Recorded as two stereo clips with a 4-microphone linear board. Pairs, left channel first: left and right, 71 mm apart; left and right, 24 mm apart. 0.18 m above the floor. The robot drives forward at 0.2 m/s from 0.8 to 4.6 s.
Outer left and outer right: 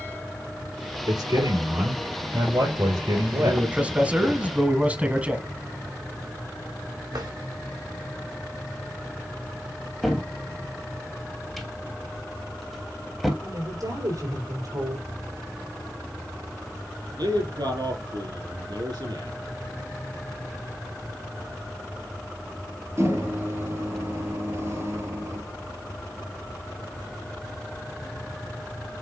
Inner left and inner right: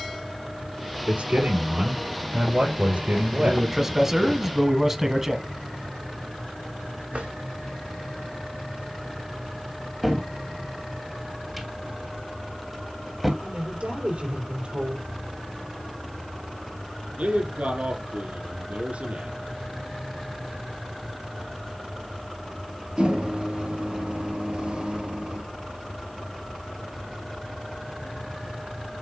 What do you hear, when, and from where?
1.1 s a man speaking: 70° right (ahead or behind), 4 m; by 4.3 s 65° right (ahead or behind), 4.5 m
3.3 s a man speaking: 15° right (ahead or behind), 1.2 m; by 5.5 s 20° right (ahead or behind), 1.1 m
7.1 s a drawer: 70° right (ahead or behind), 4 m
10.0 s a cupboard door: centre (ahead or behind), 2 m
13.4 s a woman speaking: 55° right (ahead or behind), 4.5 m
17.2 s a man speaking: 75° right (ahead or behind), 4 m
23.0 s a microwave: 40° right (ahead or behind), 2.5 m